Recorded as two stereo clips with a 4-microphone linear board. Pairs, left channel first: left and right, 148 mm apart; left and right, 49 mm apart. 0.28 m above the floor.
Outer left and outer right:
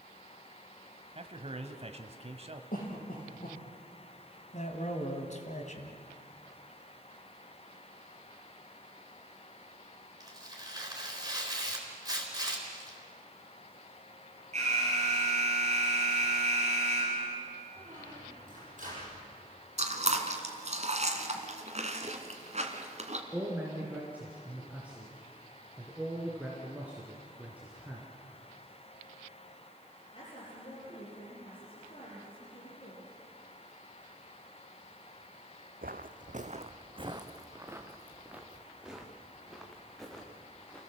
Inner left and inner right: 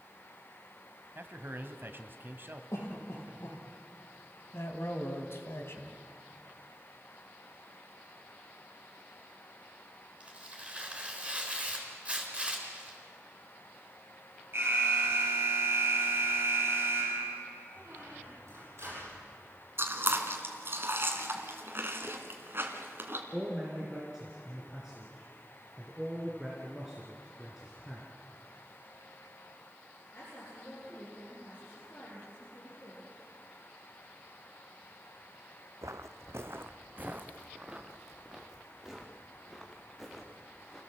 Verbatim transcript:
After her, his affections came so. That railroad's fortune. All men neglect it in the passage, and all regret the loss of it when it is packed.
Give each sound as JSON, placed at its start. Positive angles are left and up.
{"t": 1.1, "sound": "a man speaking", "side_deg": -45, "distance_m": 1.4}
{"t": 2.7, "sound": "a cough", "side_deg": 70, "distance_m": 8.0}
{"t": 4.5, "sound": "a man speaking", "side_deg": 55, "distance_m": 2.0}
{"t": 10.2, "sound": "tearing paper", "side_deg": -25, "distance_m": 4.0}
{"t": 14.5, "sound": "an alarm", "side_deg": -50, "distance_m": 4.5}
{"t": 17.8, "sound": "a squeak", "side_deg": -55, "distance_m": 8.0}
{"t": 19.8, "sound": "chewing", "side_deg": -50, "distance_m": 2.0}
{"t": 23.3, "sound": "a man speaking", "side_deg": -10, "distance_m": 3.0}
{"t": 30.1, "sound": "a woman speaking", "side_deg": 35, "distance_m": 6.5}
{"t": 35.8, "sound": "footsteps", "side_deg": -80, "distance_m": 1.3}